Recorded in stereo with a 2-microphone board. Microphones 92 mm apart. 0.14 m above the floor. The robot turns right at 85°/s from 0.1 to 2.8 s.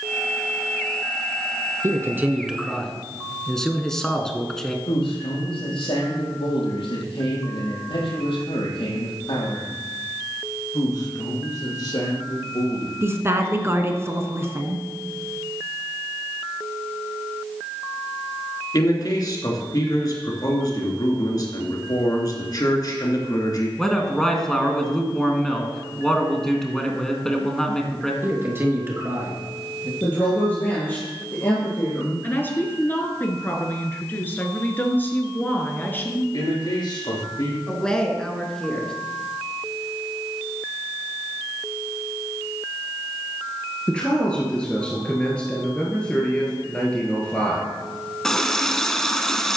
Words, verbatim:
Peter continued to cry, and soon his sobs woke James. Stones and sand boulders that came in an impetuous hurricane of power. Whose stones and sand boulders? These badly guarded souls listen. In the case of Peter's proposed improvements and reforms, the church and the clergy wet up rye flour with lukewarm milk. Water will do to wet it with, but it will not make the bread. Peter continued to cry. If the Drollos vanished, the amphitheater. And as we've not been properly introduced, I really don't see why I shouldn't. In the case of Peter. Away our fears. The trials of this vessel commenced on November thirtieth, nineteen oh five.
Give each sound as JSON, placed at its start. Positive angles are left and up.
{"t": 1.8, "sound": "a man speaking", "azimuth_deg": -70, "distance_m": 1.3}
{"t": 4.9, "sound": "a man speaking", "side_deg": 75, "distance_m": 4.0}
{"t": 10.7, "sound": "a man speaking", "side_deg": 45, "distance_m": 3.0}
{"t": 13.0, "sound": "a woman speaking", "side_deg": -30, "distance_m": 1.3}
{"t": 18.7, "sound": "a man speaking", "side_deg": 45, "distance_m": 2.5}
{"t": 23.8, "sound": "a man speaking", "side_deg": 5, "distance_m": 1.7}
{"t": 28.2, "sound": "a man speaking", "side_deg": -30, "distance_m": 2.5}
{"t": 30.0, "sound": "a woman speaking", "side_deg": 25, "distance_m": 3.5}
{"t": 32.2, "sound": "a woman speaking", "side_deg": 20, "distance_m": 1.7}
{"t": 36.3, "sound": "a man speaking", "side_deg": 55, "distance_m": 5.5}
{"t": 37.7, "sound": "a woman speaking", "side_deg": 10, "distance_m": 2.0}
{"t": 43.9, "sound": "a man speaking", "side_deg": 15, "distance_m": 2.0}
{"t": 48.2, "sound": "a running tap", "side_deg": 5, "distance_m": 0.7}